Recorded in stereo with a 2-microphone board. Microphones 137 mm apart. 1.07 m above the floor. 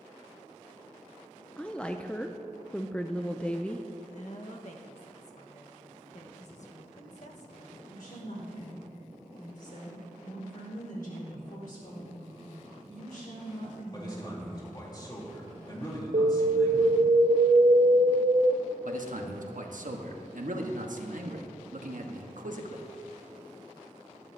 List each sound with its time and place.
1.6 s a woman speaking: 10° left (ahead or behind), 0.5 m
4.1 s a woman speaking: 60° left (ahead or behind), 1.3 m
7.9 s a woman speaking: 80° left, 4.5 m
13.9 s a man speaking: 30° left (ahead or behind), 3.5 m
16.1 s an alarm: 70° right (ahead or behind), 0.7 m
18.9 s a man speaking: 70° right (ahead or behind), 1.3 m